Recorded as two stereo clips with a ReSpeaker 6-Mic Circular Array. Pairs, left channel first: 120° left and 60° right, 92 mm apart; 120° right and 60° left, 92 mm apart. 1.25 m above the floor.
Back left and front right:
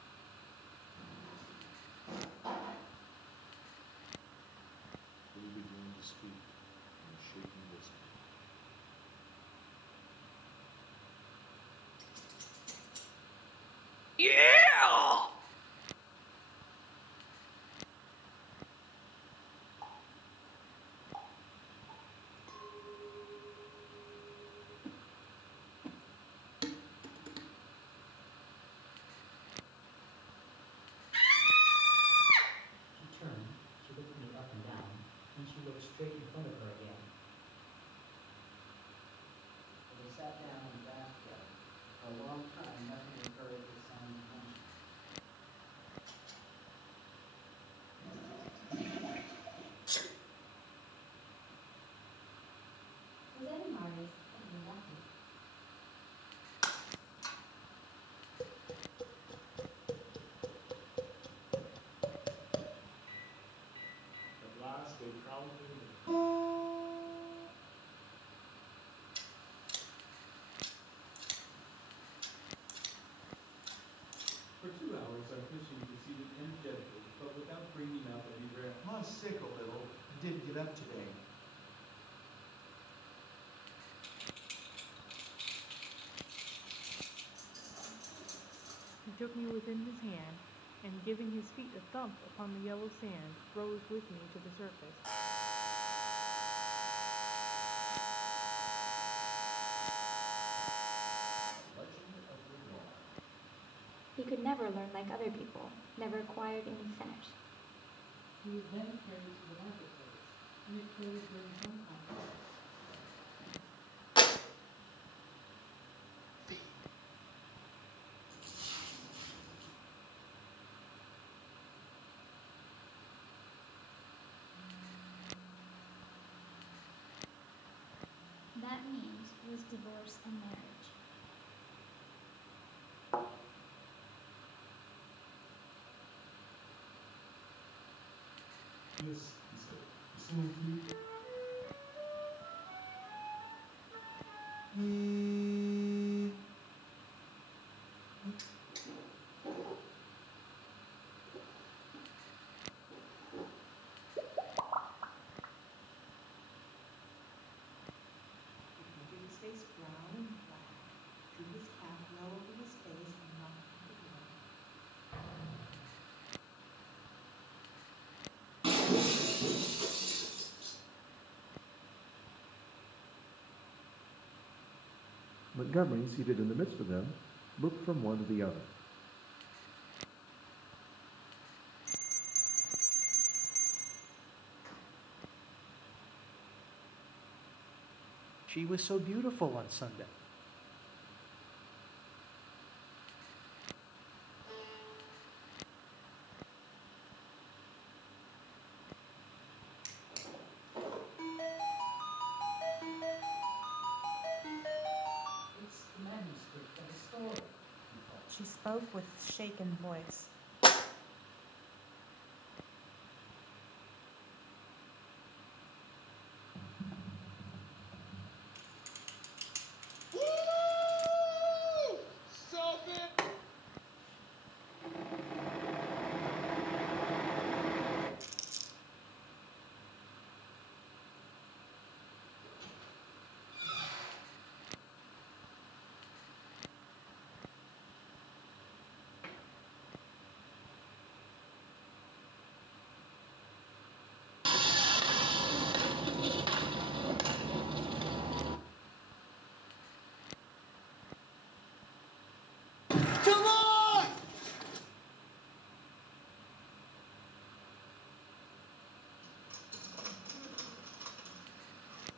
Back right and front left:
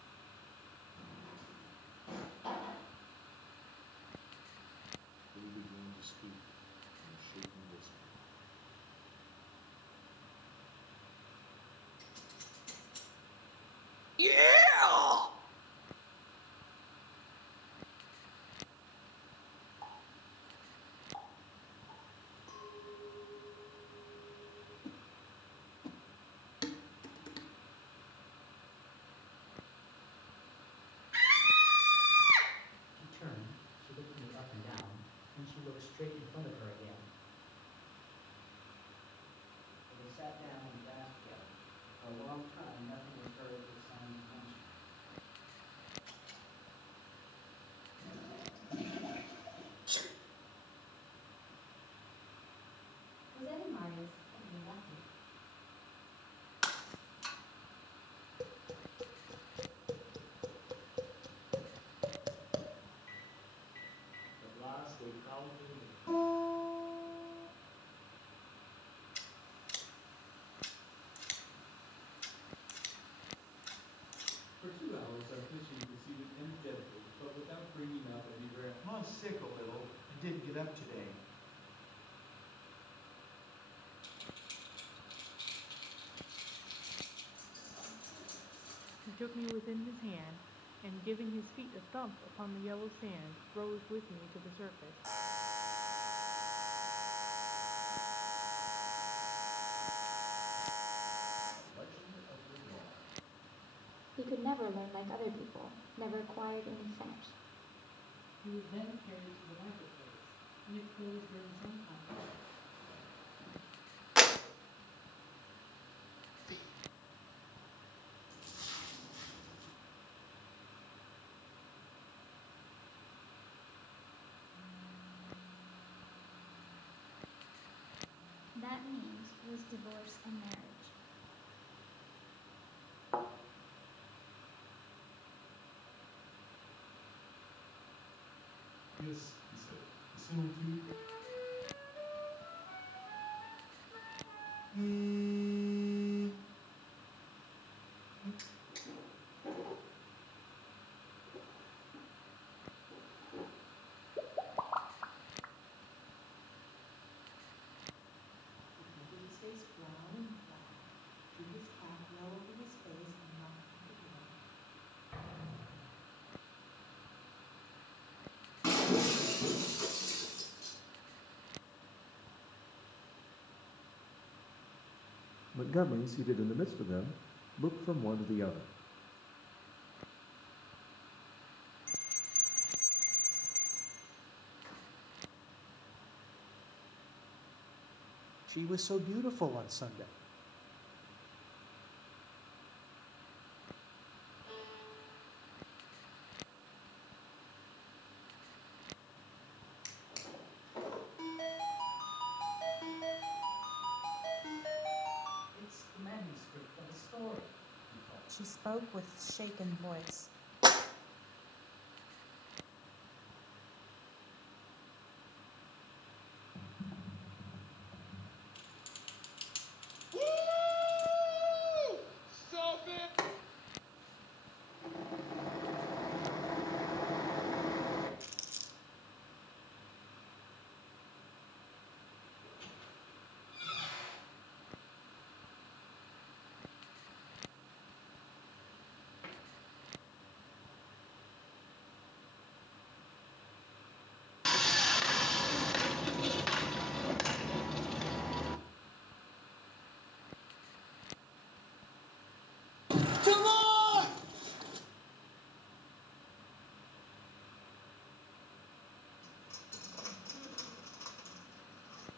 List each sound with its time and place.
0.9 s a drawer: 110° right, 7.5 m
5.3 s a man speaking: 85° left, 1.2 m
12.0 s scissors: 100° right, 7.5 m
14.2 s a shout: 50° left, 0.5 m
19.8 s a running tap: 110° right, 2.5 m
22.5 s a clink: 160° right, 1.2 m
24.8 s a whoosh: 130° right, 0.7 m
26.6 s dishes clattering: 85° right, 1.1 m
31.1 s a scream: 125° left, 1.5 m
33.0 s a man speaking: 75° right, 4.5 m
39.9 s a man speaking: 120° right, 7 m
46.0 s a camera shutter: 105° right, 8 m
48.0 s a toilet flushing: 140° right, 6 m
49.9 s a sneeze: 85° left, 1.5 m
53.3 s a woman speaking: 90° right, 5.5 m
56.6 s breaking glass: 150° left, 1.7 m
58.4 s tapping: 95° left, 0.8 m
63.1 s a microwave: 60° right, 4 m
64.4 s a man speaking: 145° right, 4 m
66.1 s a guitar: 65° right, 4.5 m
69.2 s scissors: 50° right, 1.8 m
74.6 s a man speaking: 135° right, 5.5 m
78.8 s a man speaking: 170° left, 3.5 m
84.0 s keys jangling: 160° right, 2.5 m
87.3 s a dropped coin: 110° right, 4 m
89.1 s a woman speaking: 95° left, 0.5 m
95.0 s a buzzer: 55° left, 0.5 m
101.5 s a man speaking: 95° right, 6.5 m
104.2 s a woman speaking: 20° left, 0.8 m
108.4 s a man speaking: 105° right, 8 m
112.1 s crushing: 115° right, 4 m
114.2 s a clap: 145° left, 0.8 m
116.4 s whispering: 90° right, 0.5 m
118.3 s a splash: 75° right, 5.5 m
124.5 s a pop: 155° right, 1.5 m
128.6 s a woman speaking: 125° left, 1.1 m
133.1 s a thud: 175° left, 1.7 m
139.0 s a man speaking: 70° right, 5.5 m
140.8 s a flute: 110° right, 7.5 m
144.7 s a phone buzzing: 75° right, 6 m
148.4 s a drawer: 100° right, 8 m
154.2 s a pop: 55° right, 1.2 m
158.8 s a woman speaking: 155° right, 3 m
165.1 s an explosion: 165° left, 3 m
168.6 s breaking glass: 65° right, 5 m
175.5 s a man speaking: 115° right, 0.6 m
181.9 s a bell: 175° left, 2 m
188.5 s a man speaking: 15° left, 0.6 m
194.4 s a violin: 110° right, 3 m
199.8 s a drawer: 85° right, 2.0 m
201.2 s a ringtone: 175° right, 2.5 m
205.5 s a man speaking: 70° right, 4 m
208.3 s a woman speaking: 10° left, 0.8 m
210.6 s a clap: 95° left, 0.8 m
216.6 s typing on a keyboard: 160° right, 1.5 m
218.6 s typing on a keyboard: 120° right, 1.2 m
220.1 s a shout: 160° left, 1.7 m
223.2 s boiling: 160° right, 1.2 m
228.2 s crumpling: 5° right, 1.0 m
232.4 s a squeak: 95° right, 8 m
239.2 s a cupboard door: 175° right, 5 m
244.4 s sawing: 35° right, 0.7 m
252.9 s a shout: 85° left, 1.0 m
259.2 s a dropped coin: 100° right, 1.3 m